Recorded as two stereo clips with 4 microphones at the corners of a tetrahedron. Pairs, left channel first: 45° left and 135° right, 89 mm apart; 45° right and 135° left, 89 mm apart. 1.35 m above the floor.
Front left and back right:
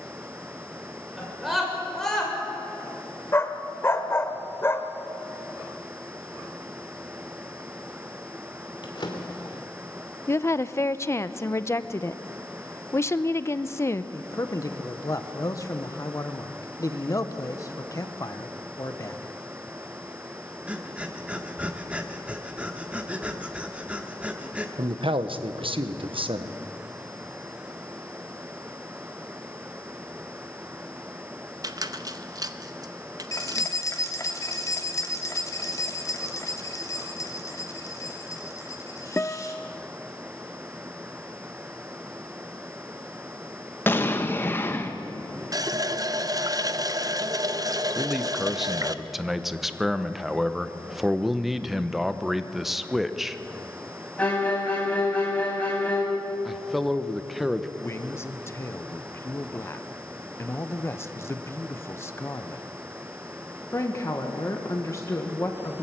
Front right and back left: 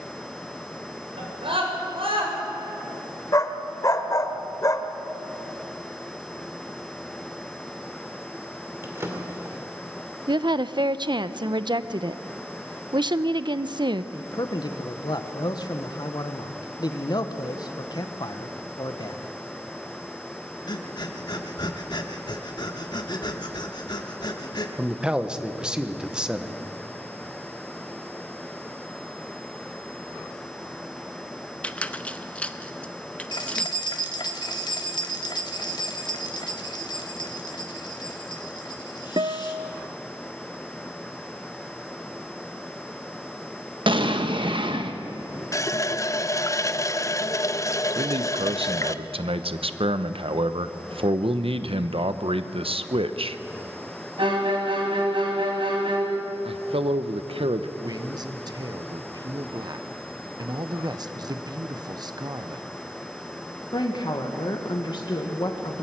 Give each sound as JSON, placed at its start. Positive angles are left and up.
{"t": 1.2, "sound": "a scream", "azimuth_deg": 140, "distance_m": 6.5}
{"t": 3.3, "sound": "a dog barking", "azimuth_deg": -10, "distance_m": 1.4}
{"t": 8.8, "sound": "a drawer", "azimuth_deg": 75, "distance_m": 2.5}
{"t": 10.3, "sound": "a woman speaking", "azimuth_deg": 100, "distance_m": 0.6}
{"t": 14.1, "sound": "a man speaking", "azimuth_deg": -5, "distance_m": 1.1}
{"t": 20.7, "sound": "breathing", "azimuth_deg": -65, "distance_m": 1.2}
{"t": 24.8, "sound": "a man speaking", "azimuth_deg": -145, "distance_m": 1.1}
{"t": 31.6, "sound": "a squeak", "azimuth_deg": -120, "distance_m": 0.7}
{"t": 33.3, "sound": "keys jangling", "azimuth_deg": -10, "distance_m": 2.0}
{"t": 39.2, "sound": "a guitar", "azimuth_deg": 110, "distance_m": 0.6}
{"t": 43.9, "sound": "an explosion", "azimuth_deg": 110, "distance_m": 1.2}
{"t": 45.5, "sound": "a running tap", "azimuth_deg": -95, "distance_m": 0.6}
{"t": 48.0, "sound": "a man speaking", "azimuth_deg": 135, "distance_m": 0.9}
{"t": 54.2, "sound": "a violin", "azimuth_deg": 115, "distance_m": 4.0}
{"t": 56.5, "sound": "a man speaking", "azimuth_deg": 135, "distance_m": 0.8}
{"t": 57.8, "sound": "a man speaking", "azimuth_deg": 100, "distance_m": 1.0}
{"t": 63.7, "sound": "a woman speaking", "azimuth_deg": -10, "distance_m": 1.6}